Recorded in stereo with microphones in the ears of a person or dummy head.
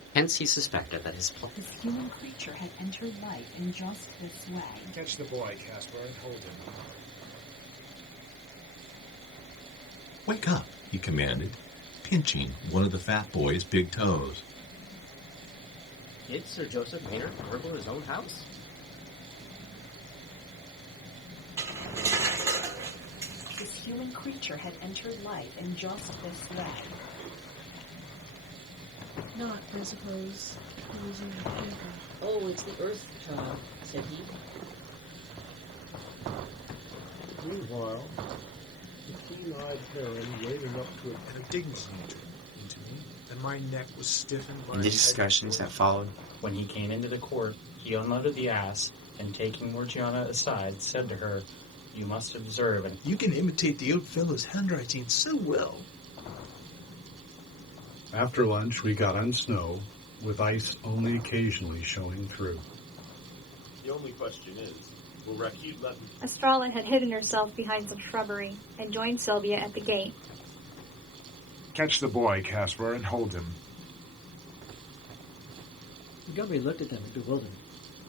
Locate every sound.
0.1 s a man speaking: 45° left (ahead or behind), 0.6 m; by 1.5 s 75° left (ahead or behind), 1.2 m
1.6 s a woman speaking: 45° left (ahead or behind), 1.7 m
4.9 s a man speaking: 50° right (ahead or behind), 1.0 m
10.3 s a man speaking: 65° left (ahead or behind), 0.9 m
16.3 s a man speaking: 25° left (ahead or behind), 0.6 m
21.6 s cutlery clinking: 15° right (ahead or behind), 0.9 m
23.6 s a woman speaking: 75° left (ahead or behind), 1.3 m
29.3 s a woman speaking: 55° right (ahead or behind), 1.6 m
32.2 s a woman speaking: 30° right (ahead or behind), 0.8 m
37.4 s a man speaking: 15° left (ahead or behind), 0.6 m
41.3 s a man speaking: 65° left (ahead or behind), 0.8 m
44.7 s a man speaking: 65° right (ahead or behind), 0.7 m
46.4 s a man speaking: 30° left (ahead or behind), 1.2 m
53.0 s a man speaking: 75° left (ahead or behind), 0.9 m
58.1 s a man speaking: 40° left (ahead or behind), 1.5 m
63.8 s a man speaking: 75° left (ahead or behind), 1.3 m
66.2 s a woman speaking: 15° right (ahead or behind), 0.8 m
71.8 s a man speaking: 10° right (ahead or behind), 0.7 m
76.3 s a man speaking: 55° left (ahead or behind), 0.5 m